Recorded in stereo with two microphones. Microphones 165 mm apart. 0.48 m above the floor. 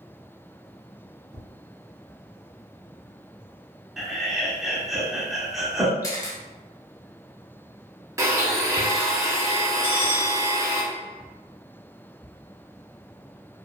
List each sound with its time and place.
1.3 s tapping: 20° left (ahead or behind), 1.8 m
4.0 s laughter: centre (ahead or behind), 0.8 m
6.0 s a camera shutter: 20° left (ahead or behind), 0.8 m
8.2 s a blender: 20° right (ahead or behind), 0.6 m
9.8 s a bell: 15° left (ahead or behind), 1.9 m